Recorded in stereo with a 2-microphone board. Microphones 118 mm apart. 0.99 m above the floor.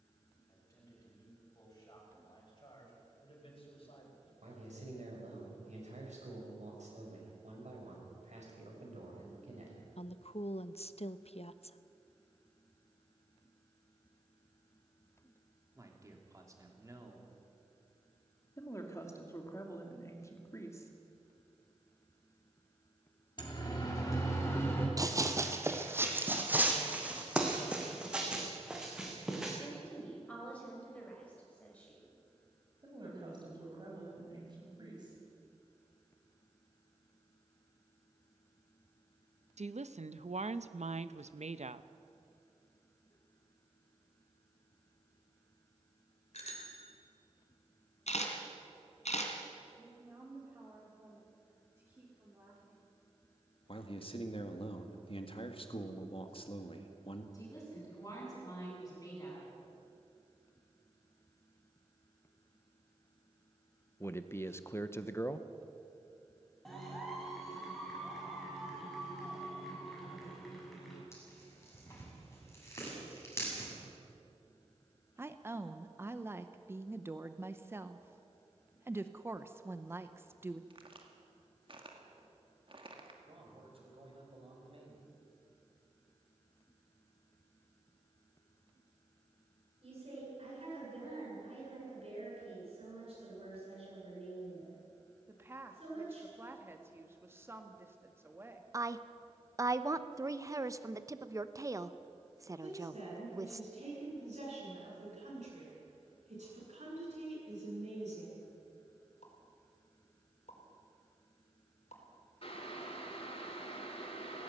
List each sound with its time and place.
0.5 s a man speaking: 25° left (ahead or behind), 8 m; by 4.3 s 55° left (ahead or behind), 5 m
4.4 s a man speaking: 80° right, 5.5 m
10.0 s a woman speaking: 60° left (ahead or behind), 0.7 m
15.8 s a man speaking: 30° right (ahead or behind), 3 m
18.6 s a woman speaking: 25° left (ahead or behind), 2.5 m
23.4 s a siren: 40° left (ahead or behind), 3.5 m; by 24.9 s 20° left (ahead or behind), 4 m
25.0 s running footsteps: 30° right (ahead or behind), 1.4 m; by 29.5 s 5° right (ahead or behind), 4.5 m
29.6 s a woman speaking: 10° left (ahead or behind), 6 m
32.8 s a woman speaking: 40° right (ahead or behind), 6.5 m
39.6 s a woman speaking: 75° right (ahead or behind), 0.7 m
46.3 s a bicycle bell: 70° left (ahead or behind), 3 m
48.1 s a camera shutter: 75° left (ahead or behind), 2.5 m
49.7 s a woman speaking: 25° right (ahead or behind), 3 m
53.7 s a man speaking: 50° left (ahead or behind), 1.8 m
57.3 s a woman speaking: 30° left (ahead or behind), 9.5 m
64.0 s a man speaking: 20° left (ahead or behind), 0.8 m
66.7 s a clap: centre (ahead or behind), 6.5 m
71.1 s tearing paper: 25° left (ahead or behind), 6.5 m
75.2 s a woman speaking: 20° right (ahead or behind), 0.7 m
80.7 s a crack: 45° right (ahead or behind), 2 m
83.3 s a man speaking: 55° right (ahead or behind), 5 m
89.8 s a woman speaking: 60° right (ahead or behind), 9.5 m
95.3 s a woman speaking: 20° right (ahead or behind), 1.7 m
98.7 s a woman speaking: 30° right (ahead or behind), 0.8 m
102.6 s a woman speaking: 80° right, 9.5 m
109.2 s a pop: 80° left, 4.5 m
112.4 s boiling: 55° left (ahead or behind), 2 m